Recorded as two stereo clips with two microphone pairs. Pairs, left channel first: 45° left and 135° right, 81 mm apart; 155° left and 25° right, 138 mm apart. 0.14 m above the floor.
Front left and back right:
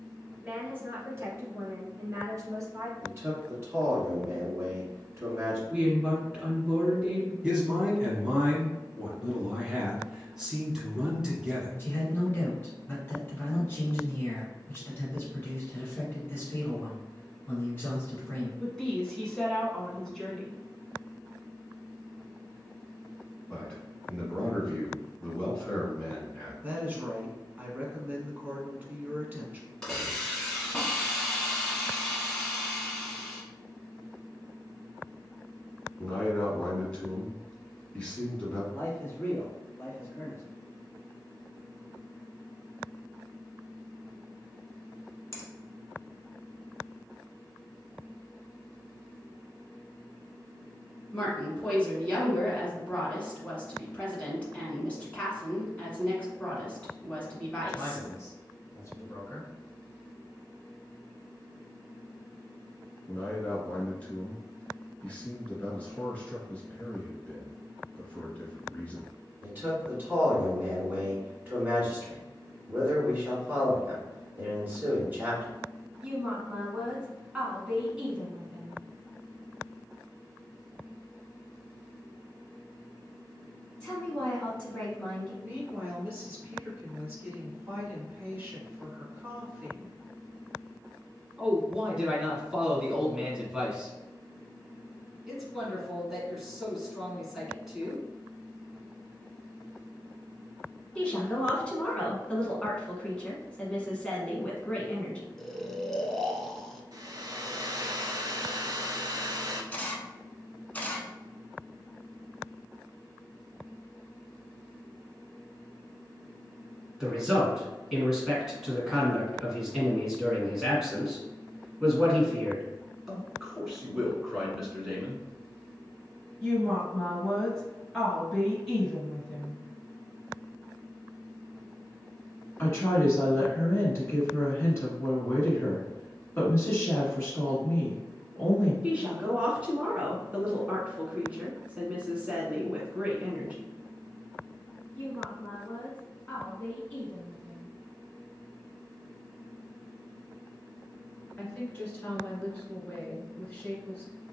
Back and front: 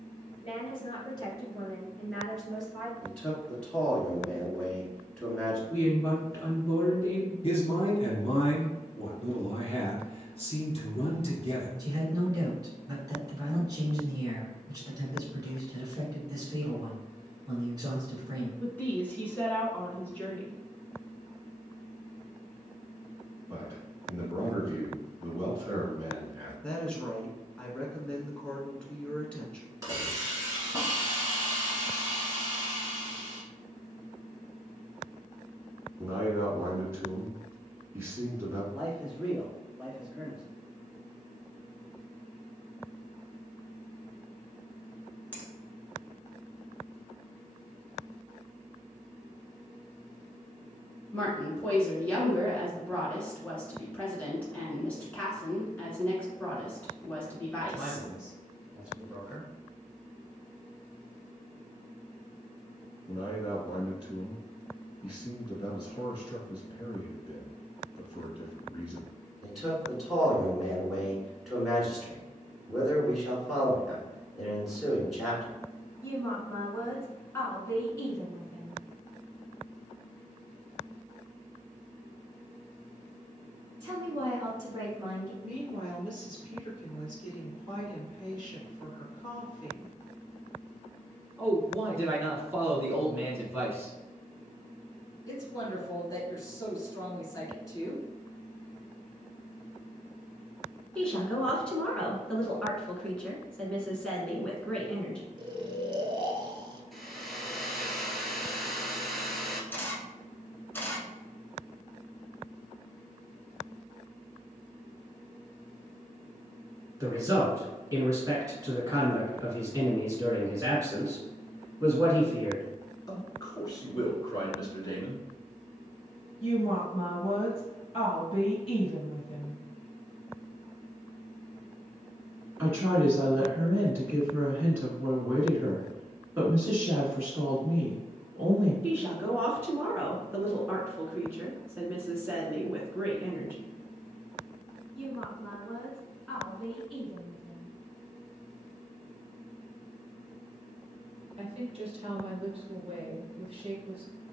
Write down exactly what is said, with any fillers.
Man has not protected women in matters most He vital. took the tall young man away to a magic. We embarked on board a. His mind and mine, what little I had, seemed to run together. She had no doubt but that the violent change in the air which the tempest produced had affected this fatal one on the exhausted frame. With these, he set out on his journey. But, in the broader view, the welfare of man and... That is right. I recommend the Cardinal to your attention. When I had outlined it to him, he seemed about... Life is real. Life is earnest. Martin Poyser Younger as the broadest was to be president, and Mister Casson as next broadest was to be vice. My business. Also the broker. When I had outlined it to him, he seemed about as horror-struck as Perry had been, but for a different reason. They took the tall young man away to a magistrate, whither we shall follow him in an ensuing chapter. You mark my words, I'll be even with him. Tell me why I ought to break mine. Meanwhile, Missus Peterkin was getting quite impatient for her coffee. Oh, why did I not follow the old man's advice? It's wonderful that you're so strongly psychic, too. He shall go off tomorrow, the little artful creature, said Missus Sadley with great energy. The result, in respect to the conduct of his enemies during his absence, was what he feared. Of course you will, cried Mister Damon. You mark my words, I'll be even with him. I tried as I let her in to give her a hint of what awaited her, but Missus Shad forestalled me. Only... He shall go off tomorrow, the little artful creature, said Missus Sadley with great energy. You mark my words, I'll be even with him. I think just how my lips will weigh with shapeless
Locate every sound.
0.4 s a woman speaking: 160° left, 1.5 m; by 2.9 s 105° right, 1.5 m
3.0 s a man speaking: 130° right, 1.4 m
5.7 s a woman speaking: 175° left, 1.5 m
7.4 s a man speaking: 150° left, 1.6 m
11.8 s a man speaking: 10° left, 1.9 m
18.6 s a woman speaking: 120° left, 1.1 m
23.5 s a man speaking: 20° right, 1.2 m
26.6 s a woman speaking: 140° right, 1.1 m
29.8 s a hiss: 20° right, 1.4 m
36.0 s a man speaking: 5° left, 1.6 m
38.7 s a man speaking: 50° left, 1.5 m
45.3 s a finger snap: 45° left, 1.1 m
51.1 s a woman speaking: 95° left, 1.7 m
57.6 s a man speaking: 55° left, 1.9 m
63.1 s a man speaking: 110° left, 1.5 m
69.4 s a man speaking: 115° right, 1.8 m
76.0 s a woman speaking: 165° left, 1.3 m
83.8 s a woman speaking: 10° right, 1.3 m
85.4 s a woman speaking: straight behind, 1.5 m
91.4 s a man speaking: 70° right, 1.2 m
95.3 s a woman speaking: 145° left, 1.3 m
101.0 s a woman speaking: 95° left, 1.0 m
105.4 s snoring: 35° right, 0.5 m
106.9 s a hair dryer: 120° right, 0.8 m
109.7 s a camera shutter: 100° left, 0.7 m
117.0 s a man speaking: 55° right, 1.7 m
123.1 s a man speaking: 145° left, 1.4 m
126.4 s a woman speaking: 130° left, 1.4 m
132.6 s a woman speaking: 40° left, 1.4 m
138.8 s a woman speaking: 80° right, 1.4 m
144.9 s a woman speaking: 70° left, 1.1 m
151.4 s a woman speaking: 15° right, 1.6 m